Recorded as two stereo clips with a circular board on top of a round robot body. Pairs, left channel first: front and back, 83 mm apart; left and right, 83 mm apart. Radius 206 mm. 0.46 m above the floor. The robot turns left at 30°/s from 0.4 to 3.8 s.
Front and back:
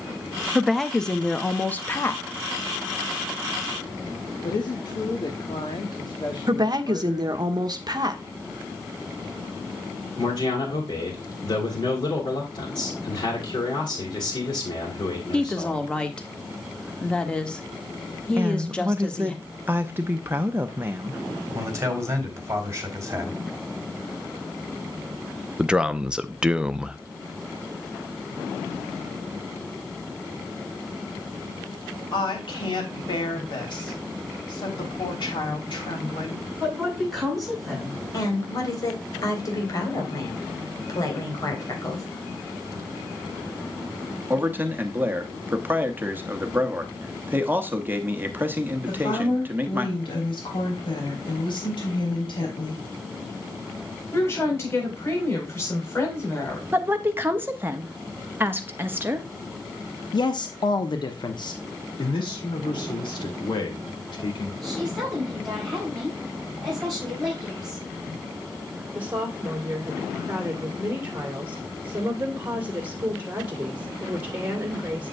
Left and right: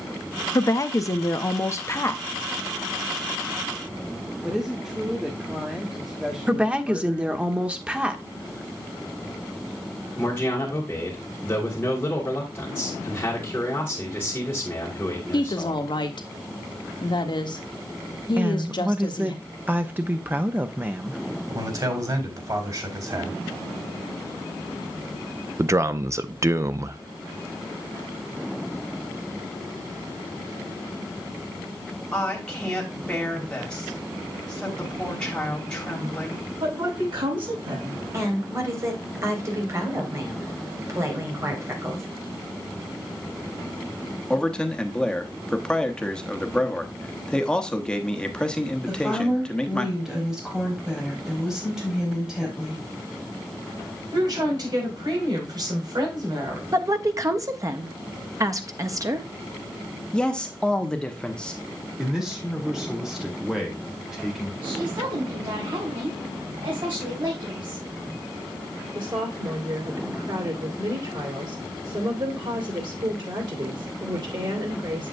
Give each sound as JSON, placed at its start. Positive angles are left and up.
{"t": 0.6, "sound": "a woman speaking", "azimuth_deg": 95, "distance_m": 1.0}
{"t": 4.4, "sound": "a man speaking", "azimuth_deg": -10, "distance_m": 1.4}
{"t": 6.5, "sound": "a woman speaking", "azimuth_deg": -165, "distance_m": 1.1}
{"t": 10.2, "sound": "a man speaking", "azimuth_deg": 20, "distance_m": 3.0}
{"t": 15.3, "sound": "a woman speaking", "azimuth_deg": 80, "distance_m": 1.4}
{"t": 18.4, "sound": "a woman speaking", "azimuth_deg": -140, "distance_m": 0.8}
{"t": 21.5, "sound": "a man speaking", "azimuth_deg": -125, "distance_m": 3.0}
{"t": 25.6, "sound": "a man speaking", "azimuth_deg": -105, "distance_m": 0.8}
{"t": 32.1, "sound": "a woman speaking", "azimuth_deg": 10, "distance_m": 3.0}
{"t": 36.6, "sound": "a woman speaking", "azimuth_deg": -85, "distance_m": 5.0}
{"t": 38.1, "sound": "a woman speaking", "azimuth_deg": -40, "distance_m": 3.0}
{"t": 44.3, "sound": "a man speaking", "azimuth_deg": 155, "distance_m": 1.2}
{"t": 48.9, "sound": "a woman speaking", "azimuth_deg": -5, "distance_m": 3.5}
{"t": 54.1, "sound": "a woman speaking", "azimuth_deg": -55, "distance_m": 3.5}
{"t": 56.7, "sound": "a woman speaking", "azimuth_deg": -120, "distance_m": 1.1}
{"t": 60.1, "sound": "a man speaking", "azimuth_deg": 10, "distance_m": 1.2}
{"t": 62.0, "sound": "a man speaking", "azimuth_deg": -5, "distance_m": 2.5}
{"t": 64.6, "sound": "a woman speaking", "azimuth_deg": -80, "distance_m": 4.0}
{"t": 69.0, "sound": "a woman speaking", "azimuth_deg": -110, "distance_m": 2.5}